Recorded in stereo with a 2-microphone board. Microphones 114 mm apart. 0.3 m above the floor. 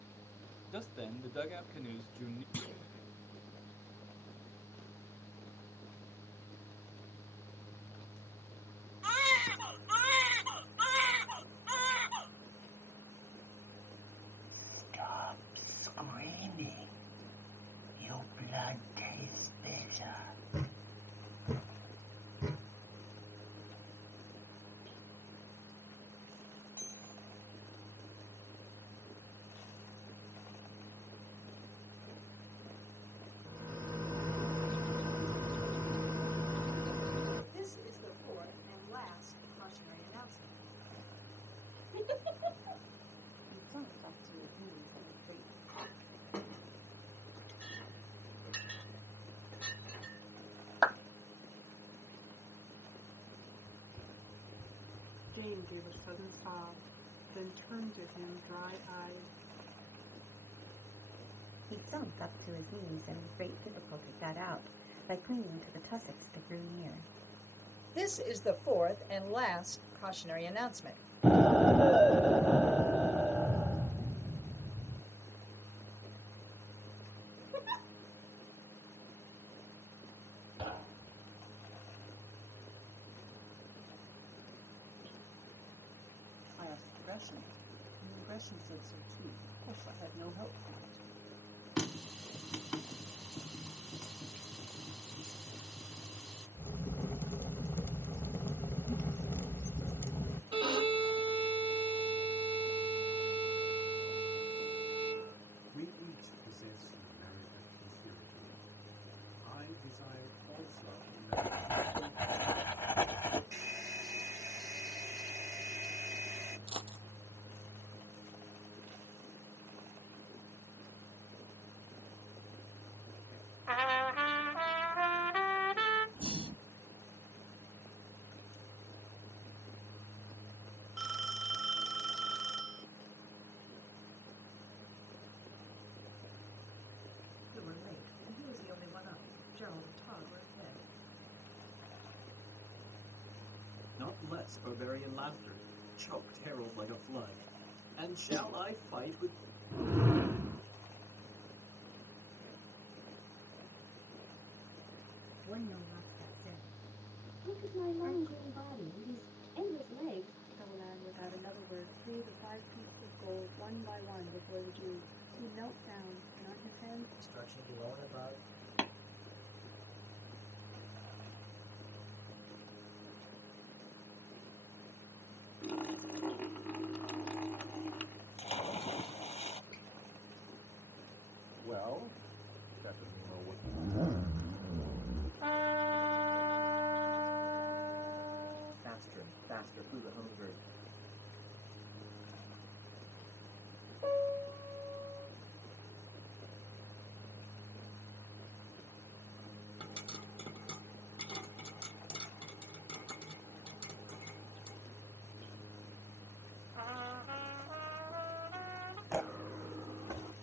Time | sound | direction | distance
0.7 | a man speaking | 10° left (ahead or behind) | 1.1 m
2.5 | a clunk | 15° left (ahead or behind) | 0.6 m
9.0 | a baby crying | 10° right (ahead or behind) | 1.8 m
14.5 | whispering | 20° right (ahead or behind) | 1.5 m
20.5 | a thud | 35° right (ahead or behind) | 1.9 m
26.8 | a chime | 20° right (ahead or behind) | 2.0 m
33.4 | a rattle | 40° right (ahead or behind) | 3 m
37.5 | a woman speaking | centre (ahead or behind) | 2.5 m
41.9 | a giggle | 50° right (ahead or behind) | 1.7 m
43.5 | a woman speaking | 40° right (ahead or behind) | 1.3 m
45.7 | a clink | 10° left (ahead or behind) | 1.6 m
50.8 | a clap | 5° right (ahead or behind) | 1.4 m
53.7 | running footsteps | 50° right (ahead or behind) | 1.6 m
55.3 | a woman speaking | 40° right (ahead or behind) | 3 m
61.7 | a woman speaking | 15° right (ahead or behind) | 1.3 m
68.0 | a woman speaking | centre (ahead or behind) | 0.9 m
71.2 | an explosion | 5° right (ahead or behind) | 0.6 m
77.5 | a giggle | 25° right (ahead or behind) | 1.1 m
80.6 | knocking | 45° right (ahead or behind) | 1.7 m
86.6 | a woman speaking | 35° right (ahead or behind) | 1.2 m
91.8 | a running tap | 5° left (ahead or behind) | 1.3 m
96.6 | a crack | 25° left (ahead or behind) | 0.7 m
100.5 | a violin | 45° right (ahead or behind) | 0.8 m
105.7 | a man speaking | 30° left (ahead or behind) | 2.5 m
111.3 | writing | 20° left (ahead or behind) | 2 m
113.5 | a hair dryer | 25° right (ahead or behind) | 3 m
116.7 | a dropped coin | 50° right (ahead or behind) | 0.9 m
123.7 | a trumpet | 5° right (ahead or behind) | 1.3 m
126.2 | breathing | 55° right (ahead or behind) | 0.7 m
131.0 | a phone ringing | 5° right (ahead or behind) | 0.6 m
137.5 | a woman speaking | centre (ahead or behind) | 2.5 m
144.0 | a man speaking | 30° right (ahead or behind) | 3 m
148.3 | a snare drum | 40° right (ahead or behind) | 3 m
149.7 | a whoosh | 20° right (ahead or behind) | 0.6 m
155.4 | a woman speaking | 15° right (ahead or behind) | 2.5 m
157.4 | a woman speaking | 25° right (ahead or behind) | 2.5 m
160.6 | a woman speaking | 20° right (ahead or behind) | 2.5 m
167.2 | a man speaking | 30° right (ahead or behind) | 3 m
168.8 | tapping | 10° left (ahead or behind) | 1.0 m
175.6 | a splash | 10° left (ahead or behind) | 2 m
178.4 | a splash | 65° left (ahead or behind) | 0.7 m
179.7 | a squeak | 45° right (ahead or behind) | 3 m
181.6 | a man speaking | 45° right (ahead or behind) | 1.3 m
183.6 | a zipper | 40° right (ahead or behind) | 0.8 m
185.4 | a trumpet | 40° right (ahead or behind) | 1.4 m
188.8 | a man speaking | 30° right (ahead or behind) | 1.0 m
194.0 | a piano | 45° right (ahead or behind) | 3 m
199.8 | a pop | 50° right (ahead or behind) | 2.5 m
206.8 | a trumpet | 40° right (ahead or behind) | 0.9 m
209.1 | footsteps | centre (ahead or behind) | 1.0 m